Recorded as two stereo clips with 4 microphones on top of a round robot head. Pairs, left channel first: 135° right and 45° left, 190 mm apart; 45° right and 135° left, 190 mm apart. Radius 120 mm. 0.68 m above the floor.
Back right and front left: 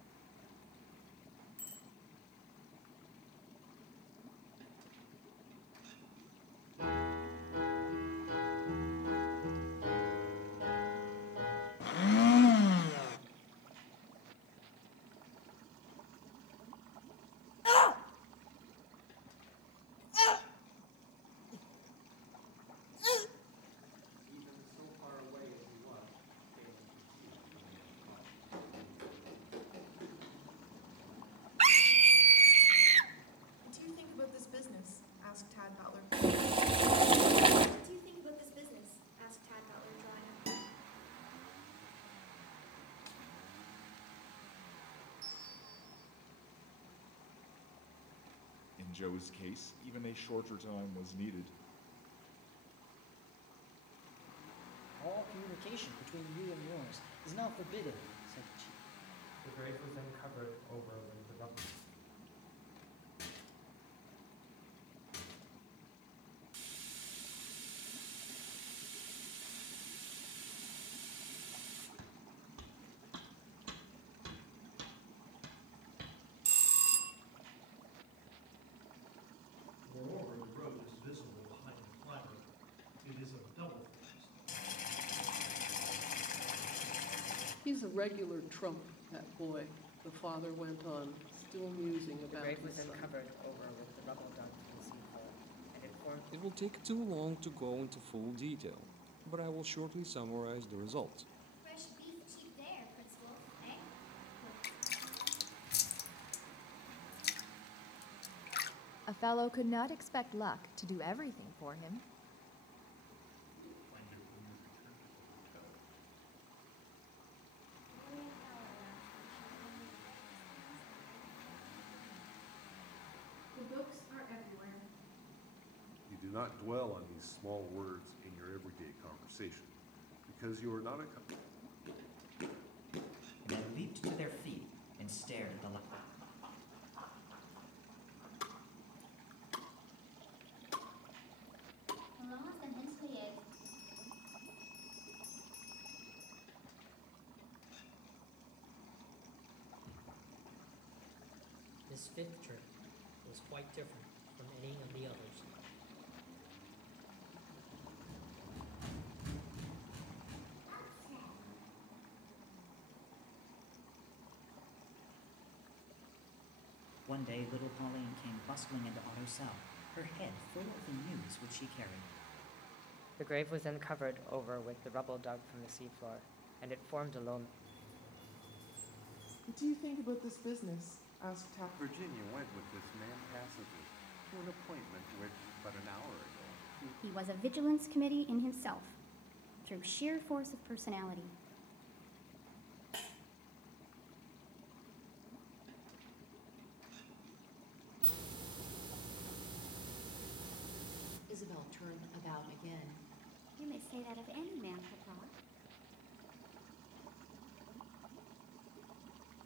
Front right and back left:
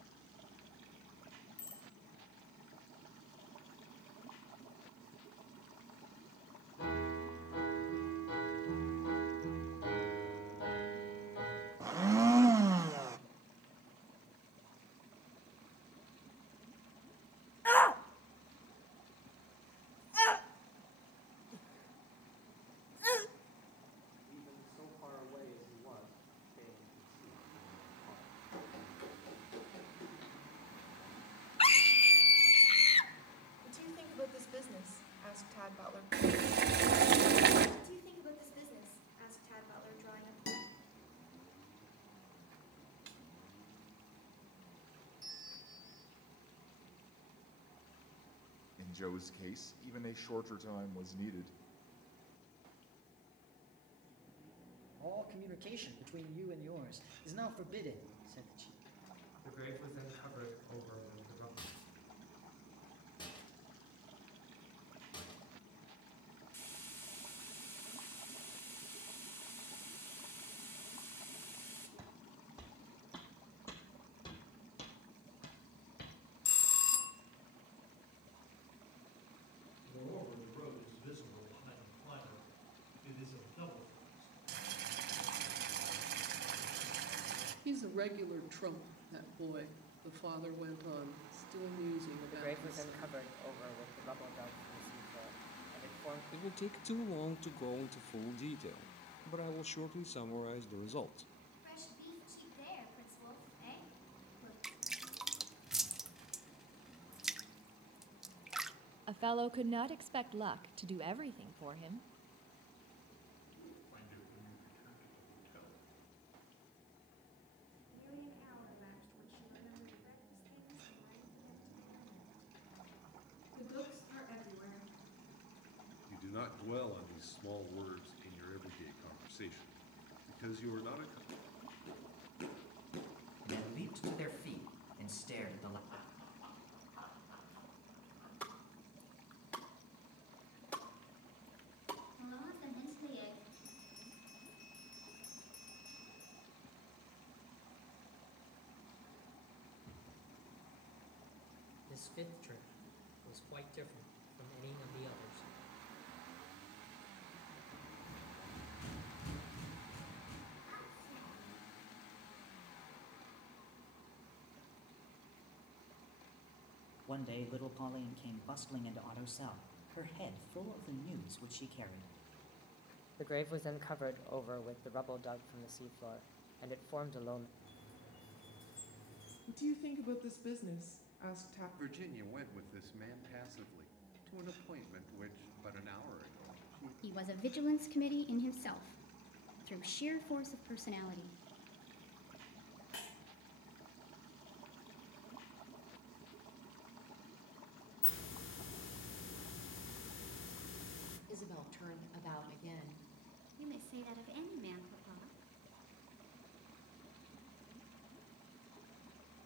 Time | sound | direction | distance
1.6 | a bicycle bell | 35° right | 3 m
6.8 | a piano | 10° right | 5 m
11.8 | a blender | 150° right | 0.6 m
17.6 | a shout | 115° right | 0.7 m
24.2 | a man speaking | 30° left | 3 m
28.5 | running footsteps | 10° right | 8 m
31.6 | a scream | 5° left | 0.7 m
33.6 | a woman speaking | 130° right | 2.5 m
36.1 | boiling | 105° left | 1.4 m
37.8 | a woman speaking | 5° right | 3.5 m
40.5 | a guitar | 15° right | 5.5 m
43.1 | a snare drum | 145° left | 2.5 m
45.2 | a bell | 25° left | 5 m
48.8 | a man speaking | 105° right | 1.4 m
55.0 | a man speaking | 170° left | 1.4 m
59.4 | a man speaking | 65° right | 5 m
61.6 | a rattle | 110° right | 2.5 m
66.5 | frying | 35° left | 2.5 m
72.0 | footsteps | 60° left | 2 m
76.5 | a bell | 15° right | 1.4 m
79.9 | a man speaking | 10° left | 8 m
84.5 | boiling | 170° left | 1.1 m
87.7 | a woman speaking | 140° left | 2.0 m
92.3 | a man speaking | 145° right | 1.8 m
96.3 | a man speaking | 5° right | 0.6 m
101.6 | a woman speaking | 90° right | 5.5 m
104.6 | dripping | 135° right | 0.7 m
109.1 | a woman speaking | 165° left | 0.6 m
113.5 | a man speaking | 90° right | 5 m
117.9 | a woman speaking | 45° right | 4.5 m
123.6 | a woman speaking | 35° right | 9 m
126.1 | a man speaking | 30° right | 1.5 m
131.3 | a clap | 15° left | 8 m
133.4 | a man speaking | 85° right | 3.5 m
135.9 | running footsteps | 30° right | 7 m
138.4 | a pop | 125° right | 2 m
142.2 | a woman speaking | 25° right | 5.5 m
143.5 | a bell | 95° right | 3 m
149.8 | a cupboard door | 25° right | 10 m
151.9 | a man speaking | 5° right | 2 m
157.7 | a rattle | 10° left | 8 m
160.7 | a child speaking | 70° right | 6 m
167.1 | a man speaking | 100° right | 1.9 m
173.2 | a man speaking | 35° right | 0.7 m
177.6 | a squeak | 30° right | 4.5 m
179.5 | a woman speaking | 65° right | 1.1 m
181.8 | a man speaking | 120° left | 1.6 m
187.0 | a woman speaking | 35° right | 1.3 m
192.9 | breaking glass | 30° right | 9.5 m
198.0 | a hiss | 25° right | 1.2 m
201.3 | a woman speaking | 90° right | 3 m
203.6 | a woman speaking | 120° left | 1.3 m